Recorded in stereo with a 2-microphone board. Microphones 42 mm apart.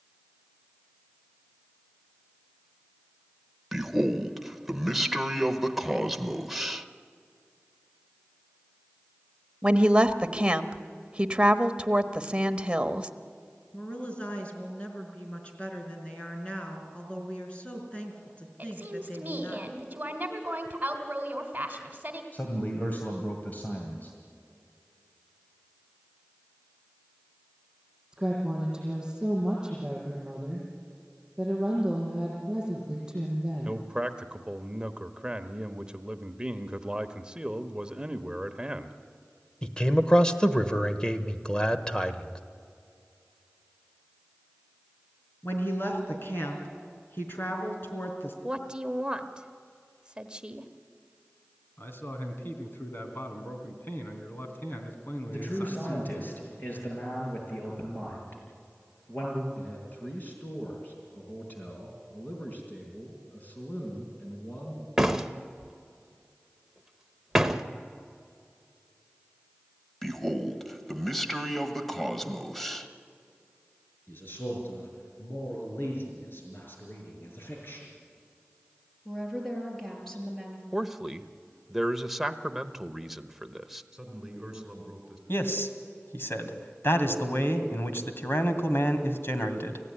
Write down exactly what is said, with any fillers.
Behold, the mystery of the cosmos. When he left the camp, he traveled toward the sand hills. Marilla's eyes will never be much better than they are now, although we are so thankful to It think that seems they to will me, not. Anne, that you are never going to outgrow your fashion of setting. Suddenly Ursula broke the silence. Scrap wanted to know so much about her mother that Arundel had pleasantly turned back. No practicable nook or cranny in which a living being could lie concealed was anywhere at hand. He came across the river and gave me glad tidings. When he left the camp, he traveled toward the... What do you want? Said she. I saw him peeping through that bottom broken pane on your left hand as plainly as... The true scientist is the man with the open mind. When we had three stores, a hotel, a livery stable, a saloon, and one... Behold, the mystery of the cosmos. He's a sort of moral laziness masquerading as affection. Wherever there are gaps in the memory. Fourthly, there is a sacramental reason for this. Suddenly Ursula broke this. Yes, he said, that is the way in which the tyrannical man is generated.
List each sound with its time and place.
3.7 s a man speaking: 5° right (ahead or behind), 0.8 m
9.6 s a woman speaking: 25° right (ahead or behind), 1.1 m
13.7 s a woman speaking: 25° left (ahead or behind), 4.5 m
18.6 s a woman speaking: 30° right (ahead or behind), 1.9 m
22.3 s a man speaking: 40° left (ahead or behind), 2.5 m
28.1 s a woman speaking: 20° right (ahead or behind), 9 m
33.6 s a man speaking: 20° right (ahead or behind), 1.0 m
39.6 s a man speaking: 20° left (ahead or behind), 1.1 m
45.4 s a woman speaking: 55° left (ahead or behind), 4.5 m
48.4 s a woman speaking: 20° right (ahead or behind), 1.2 m
51.8 s a man speaking: 55° left (ahead or behind), 3 m
55.3 s a man speaking: 45° left (ahead or behind), 6.5 m
59.5 s a man speaking: 40° left (ahead or behind), 4 m
65.0 s a door slam: 10° right (ahead or behind), 1.0 m
70.0 s a man speaking: 5° left (ahead or behind), 1.6 m
74.1 s a man speaking: 50° left (ahead or behind), 5.5 m
79.0 s a woman speaking: 5° left (ahead or behind), 5 m
80.7 s a man speaking: 5° right (ahead or behind), 0.8 m
83.9 s a man speaking: 10° right (ahead or behind), 4.5 m
85.3 s a man speaking: 60° left (ahead or behind), 2.5 m